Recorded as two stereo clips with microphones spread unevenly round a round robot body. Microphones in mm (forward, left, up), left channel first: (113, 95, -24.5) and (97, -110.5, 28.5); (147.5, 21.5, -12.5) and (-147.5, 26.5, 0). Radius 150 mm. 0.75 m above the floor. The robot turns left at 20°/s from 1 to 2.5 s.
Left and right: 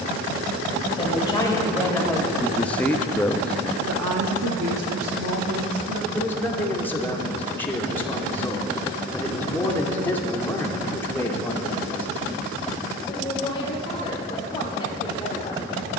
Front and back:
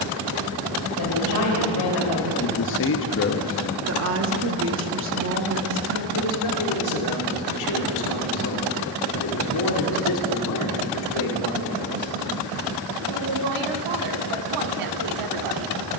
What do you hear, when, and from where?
1.0 s a woman speaking: 20° left, 3.5 m; by 2.3 s 5° right, 3.5 m
2.4 s a man speaking: 20° left, 0.7 m
3.9 s a woman speaking: 135° right, 1.2 m
6.1 s a man speaking: 10° left, 2.5 m
13.1 s a woman speaking: 160° left, 1.5 m